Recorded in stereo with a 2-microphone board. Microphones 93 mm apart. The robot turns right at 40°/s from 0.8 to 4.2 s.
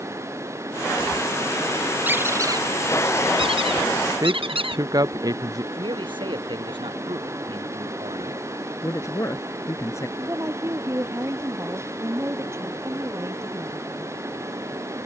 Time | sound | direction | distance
2.0 | a squeak | 20° right (ahead or behind) | ?
4.2 | a man speaking | 40° right (ahead or behind) | ?
5.7 | a man speaking | 60° right (ahead or behind) | ?
8.8 | a man speaking | 35° left (ahead or behind) | ?
10.2 | a woman speaking | 30° right (ahead or behind) | ?